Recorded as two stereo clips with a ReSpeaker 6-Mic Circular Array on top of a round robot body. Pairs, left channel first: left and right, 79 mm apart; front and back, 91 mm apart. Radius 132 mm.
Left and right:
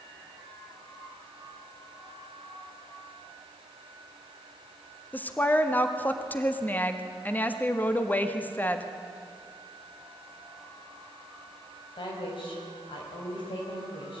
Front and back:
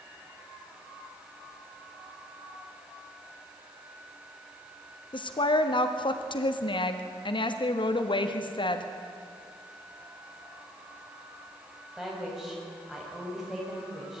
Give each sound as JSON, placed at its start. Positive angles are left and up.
{"t": 5.1, "sound": "a woman speaking", "azimuth_deg": 25, "distance_m": 1.7}
{"t": 12.0, "sound": "a woman speaking", "azimuth_deg": 95, "distance_m": 5.5}